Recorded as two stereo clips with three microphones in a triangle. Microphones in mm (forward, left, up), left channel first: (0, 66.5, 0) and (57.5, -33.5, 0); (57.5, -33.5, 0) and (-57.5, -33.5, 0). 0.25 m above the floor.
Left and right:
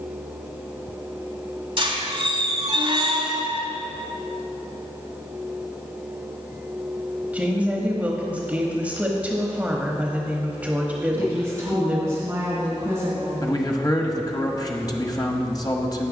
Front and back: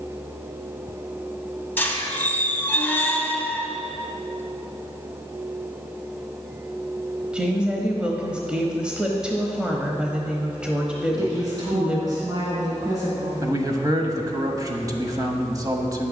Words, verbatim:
James Andy Wilkins gave the slip to a farmer by the name of George Bibby. And we have heard of the corruption to be found in solitude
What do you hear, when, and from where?
1.8 s a squeak: 70° right, 1.1 m
7.3 s a woman speaking: 115° right, 0.9 m
11.2 s a woman speaking: 125° right, 2.5 m
13.4 s a man speaking: 145° left, 1.1 m